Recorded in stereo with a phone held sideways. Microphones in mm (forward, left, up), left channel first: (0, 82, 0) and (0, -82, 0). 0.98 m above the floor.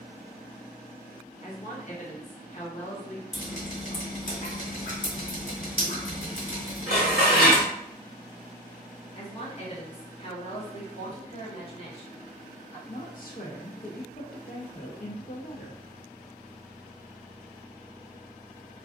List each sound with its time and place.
1.4 s a woman speaking: 45° left (ahead or behind), 0.8 m
3.3 s dripping: 60° left (ahead or behind), 1.8 m
6.9 s dishes clattering: 75° left (ahead or behind), 1.7 m
9.2 s a woman speaking: 35° left (ahead or behind), 1.0 m
12.9 s a woman speaking: 60° left (ahead or behind), 0.8 m